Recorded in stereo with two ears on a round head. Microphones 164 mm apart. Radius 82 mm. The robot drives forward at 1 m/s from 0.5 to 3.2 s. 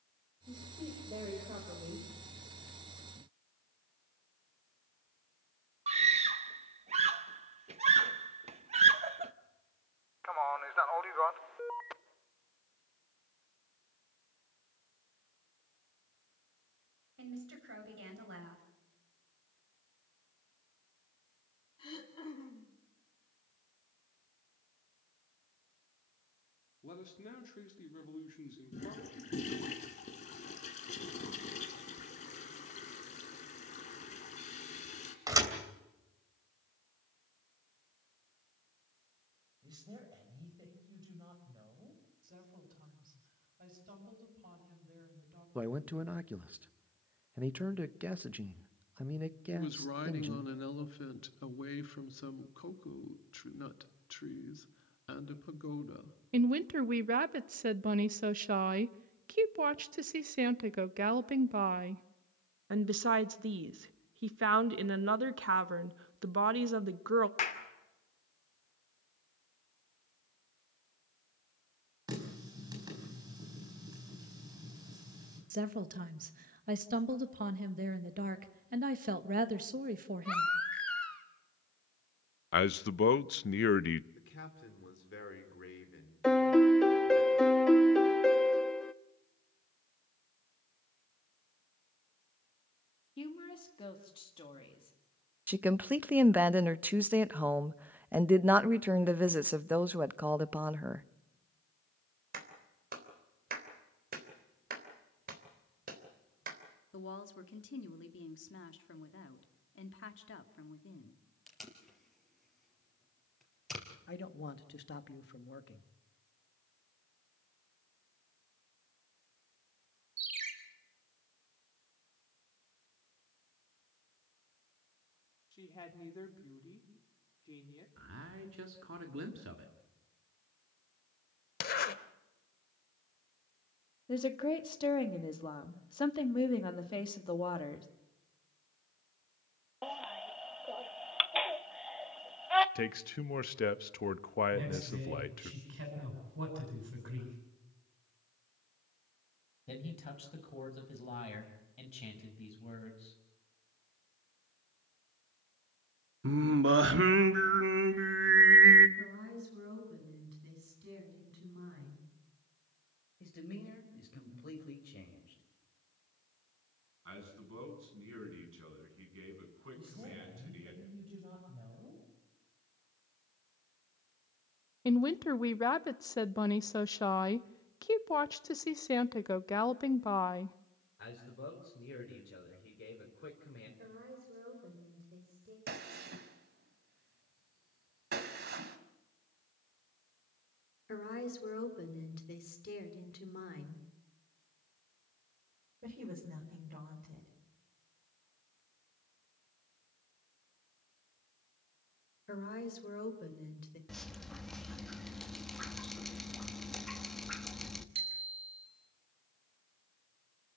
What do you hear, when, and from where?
0.5 s a woman speaking: 25° right (ahead or behind), 6 m; by 2.1 s 35° right (ahead or behind), 4.5 m
5.9 s a scream: 40° right (ahead or behind), 1.0 m
10.2 s a man speaking: centre (ahead or behind), 0.9 m
17.2 s a woman speaking: 80° right, 6.5 m
21.8 s throat clearing: 30° left (ahead or behind), 3 m
26.8 s a man speaking: 45° left (ahead or behind), 2 m
28.7 s a toilet flushing: 40° left (ahead or behind), 2.5 m
35.3 s a thud: 20° right (ahead or behind), 3 m
39.6 s a man speaking: 25° right (ahead or behind), 5.5 m
42.2 s a woman speaking: 55° right (ahead or behind), 6.5 m
45.5 s a man speaking: 10° right (ahead or behind), 0.9 m
49.5 s a woman speaking: 80° left, 1.4 m
56.3 s a woman speaking: 50° right (ahead or behind), 0.6 m
62.7 s a woman speaking: 75° right (ahead or behind), 0.9 m
67.4 s a clap: 45° left (ahead or behind), 2.5 m
72.1 s a running tap: 25° right (ahead or behind), 5 m
75.5 s a woman speaking: 50° right (ahead or behind), 1.3 m
80.2 s a baby crying: 5° left (ahead or behind), 2 m
82.5 s a man speaking: 65° left (ahead or behind), 0.5 m
84.2 s a man speaking: 70° left (ahead or behind), 3.5 m
86.2 s a piano: 5° left (ahead or behind), 0.9 m
93.2 s a woman speaking: 30° left (ahead or behind), 2 m
95.5 s a woman speaking: 10° right (ahead or behind), 0.5 m
102.3 s a clap: 55° right (ahead or behind), 3.5 m
106.9 s a woman speaking: 75° left (ahead or behind), 1.8 m
111.5 s tape being pulled: centre (ahead or behind), 3.5 m
114.1 s a man speaking: 65° left (ahead or behind), 1.6 m
120.2 s a ringtone: 40° right (ahead or behind), 3.5 m
125.5 s a woman speaking: 25° left (ahead or behind), 3 m
128.0 s a man speaking: 80° right, 1.9 m
131.6 s a zipper: 55° left (ahead or behind), 1.1 m
134.1 s a woman speaking: 25° left (ahead or behind), 1.6 m
139.8 s a baby crying: 5° right (ahead or behind), 0.7 m
142.8 s a man speaking: 55° left (ahead or behind), 0.8 m
144.5 s a man speaking: 85° right, 7.5 m
149.7 s a man speaking: 40° left (ahead or behind), 5 m
156.2 s singing: 75° right (ahead or behind), 1.2 m
159.0 s a woman speaking: 65° right (ahead or behind), 9.5 m
163.2 s a man speaking: 55° left (ahead or behind), 5 m
167.1 s a man speaking: 85° right, 7.5 m
169.7 s a man speaking: 30° right (ahead or behind), 7 m
174.8 s a woman speaking: 20° left (ahead or behind), 0.6 m
181.0 s a man speaking: 75° left (ahead or behind), 4 m
183.8 s a woman speaking: 55° right (ahead or behind), 4 m
185.7 s a gunshot: 60° right (ahead or behind), 1.5 m
190.9 s a woman speaking: 55° left (ahead or behind), 3.5 m
195.8 s a woman speaking: 55° right (ahead or behind), 5 m
202.3 s a woman speaking: 55° left (ahead or behind), 3 m
203.9 s dripping: centre (ahead or behind), 1.4 m
207.9 s a bicycle bell: 35° right (ahead or behind), 3.5 m